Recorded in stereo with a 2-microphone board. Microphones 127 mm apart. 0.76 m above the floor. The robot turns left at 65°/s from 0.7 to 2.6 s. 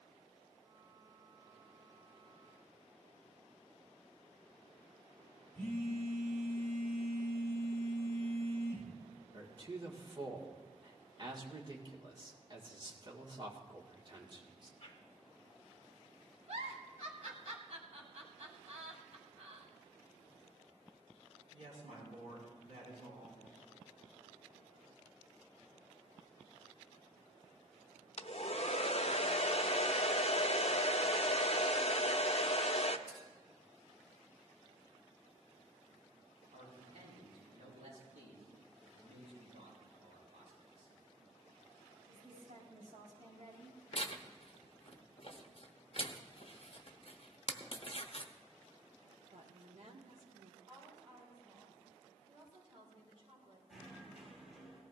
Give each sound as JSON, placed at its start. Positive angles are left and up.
{"t": 5.5, "sound": "a phone buzzing", "side_deg": 10, "distance_m": 1.8}
{"t": 9.3, "sound": "a man speaking", "side_deg": -40, "distance_m": 1.9}
{"t": 14.8, "sound": "a whoosh", "side_deg": 45, "distance_m": 1.4}
{"t": 16.5, "sound": "a giggle", "side_deg": -60, "distance_m": 1.6}
{"t": 21.5, "sound": "a woman speaking", "side_deg": -50, "distance_m": 6.0}
{"t": 28.2, "sound": "a hair dryer", "side_deg": 55, "distance_m": 0.6}
{"t": 33.1, "sound": "a clink", "side_deg": -35, "distance_m": 2.5}
{"t": 36.5, "sound": "a man speaking", "side_deg": -65, "distance_m": 6.0}
{"t": 42.1, "sound": "a woman speaking", "side_deg": -75, "distance_m": 5.5}
{"t": 43.9, "sound": "tearing paper", "side_deg": 50, "distance_m": 0.9}
{"t": 49.3, "sound": "a woman speaking", "side_deg": -60, "distance_m": 1.5}
{"t": 50.7, "sound": "a woman speaking", "side_deg": -45, "distance_m": 5.0}
{"t": 53.7, "sound": "knocking", "side_deg": -5, "distance_m": 5.5}